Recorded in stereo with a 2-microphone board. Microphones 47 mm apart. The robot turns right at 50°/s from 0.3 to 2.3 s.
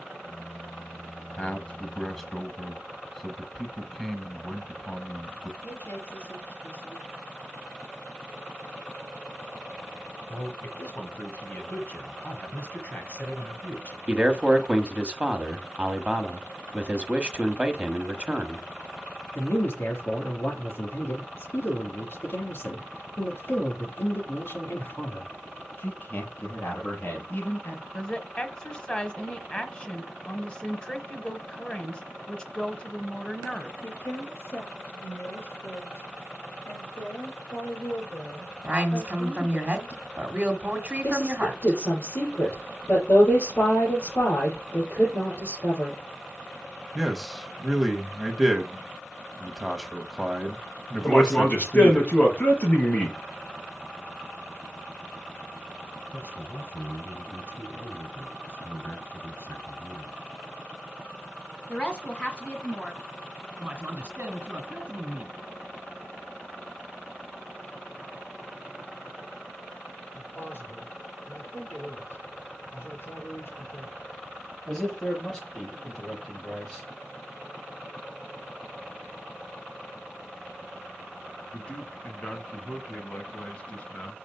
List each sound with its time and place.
1.4 s a man speaking: 25° left (ahead or behind), 1.3 m; by 5.5 s 5° left (ahead or behind), 1.3 m
5.6 s a woman speaking: 50° left (ahead or behind), 4 m
10.3 s a man speaking: 45° left (ahead or behind), 2.0 m
14.1 s a man speaking: 30° right (ahead or behind), 1.0 m
19.4 s a man speaking: 55° left (ahead or behind), 3 m
25.8 s a man speaking: 50° left (ahead or behind), 5 m
27.9 s a woman speaking: 20° left (ahead or behind), 1.2 m
33.8 s a woman speaking: 70° left (ahead or behind), 3.5 m
38.6 s a woman speaking: 35° right (ahead or behind), 1.8 m
41.0 s a woman speaking: 50° left (ahead or behind), 5 m
47.0 s a man speaking: 5° right (ahead or behind), 1.0 m
51.0 s a man speaking: 35° left (ahead or behind), 4 m
56.1 s a man speaking: 60° left (ahead or behind), 2.5 m
61.7 s a woman speaking: 25° left (ahead or behind), 1.9 m
63.6 s a man speaking: 35° right (ahead or behind), 1.8 m
70.2 s a man speaking: 60° left (ahead or behind), 4.5 m
74.7 s a man speaking: 15° left (ahead or behind), 4 m
81.5 s a man speaking: 25° left (ahead or behind), 2 m